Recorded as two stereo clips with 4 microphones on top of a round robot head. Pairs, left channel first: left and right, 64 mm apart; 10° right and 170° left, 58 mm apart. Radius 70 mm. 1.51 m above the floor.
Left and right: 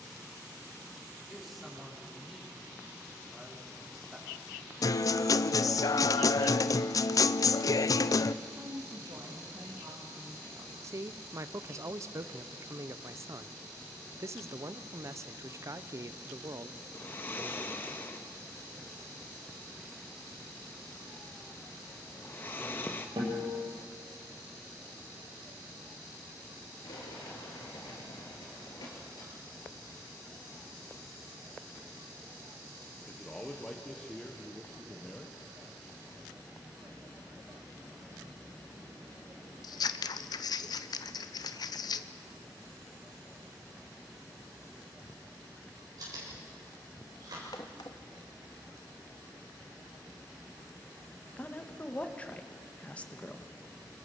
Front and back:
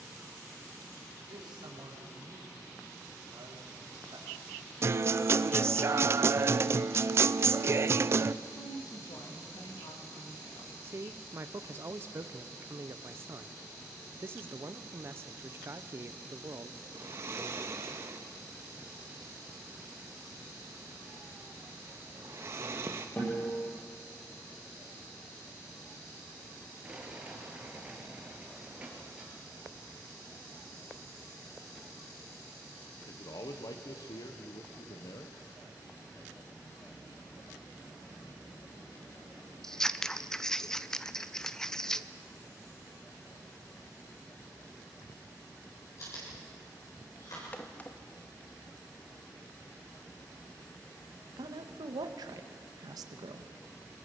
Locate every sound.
1.3 s a man speaking: straight behind, 5 m
4.8 s a guitar: 125° left, 0.6 m
8.4 s a woman speaking: 40° right, 3 m
10.8 s a man speaking: 135° right, 0.8 m
16.9 s snoring: 140° left, 0.9 m
23.2 s a guitar: 75° right, 8 m
26.8 s a rattle: 105° left, 5 m
33.1 s a man speaking: 10° left, 1.2 m
39.6 s scissors: 70° left, 0.7 m
46.0 s chewing: 50° right, 7.5 m
47.5 s a crack: 50° left, 1.0 m
51.4 s a woman speaking: 160° left, 1.6 m